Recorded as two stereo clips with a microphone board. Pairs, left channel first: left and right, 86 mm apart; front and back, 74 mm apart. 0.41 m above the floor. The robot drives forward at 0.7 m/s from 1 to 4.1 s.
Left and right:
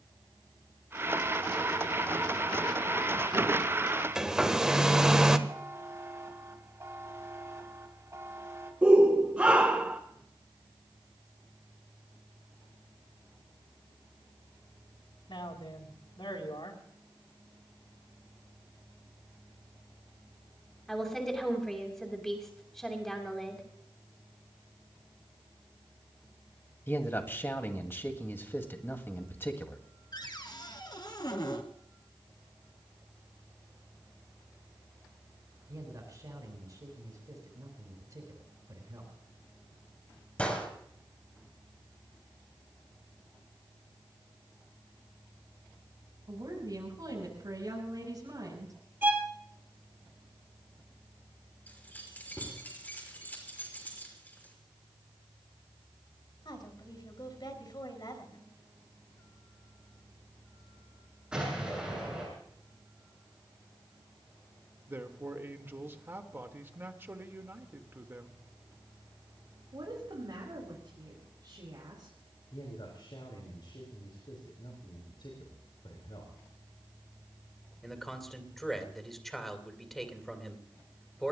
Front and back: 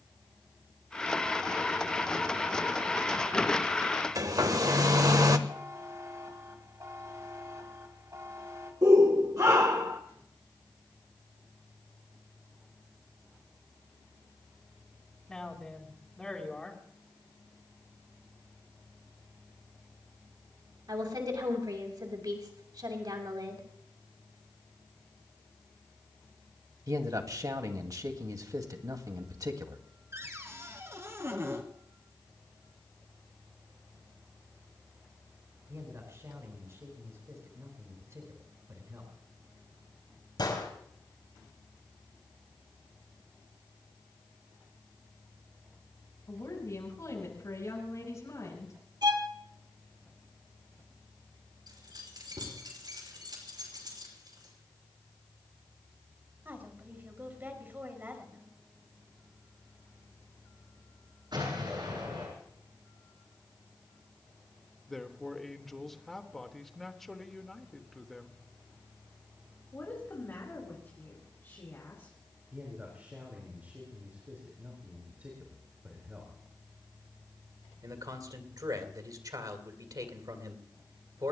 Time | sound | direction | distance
4.2 | a hair dryer | 170° right | 1.1 m
5.5 | a buzzer | 140° right | 2.5 m
8.8 | a shout | 155° right | 1.2 m
15.3 | a man speaking | 80° left | 3.5 m
20.9 | a woman speaking | 175° left | 2.5 m
26.9 | a man speaking | 150° left | 2 m
30.1 | a cupboard door | 125° left | 1.7 m
35.7 | a man speaking | 135° right | 3.5 m
40.4 | a gunshot | 15° left | 5 m
46.3 | a woman speaking | 45° right | 8 m
49.0 | a violin | 160° right | 2.5 m
51.7 | keys jangling | 160° left | 5.5 m
56.5 | a woman speaking | 120° left | 4 m
61.3 | an explosion | 170° right | 8.5 m
64.9 | a man speaking | 80° right | 1.3 m
69.7 | a woman speaking | 55° right | 4.5 m
72.5 | a man speaking | 115° left | 5 m
77.8 | a man speaking | 175° left | 2.5 m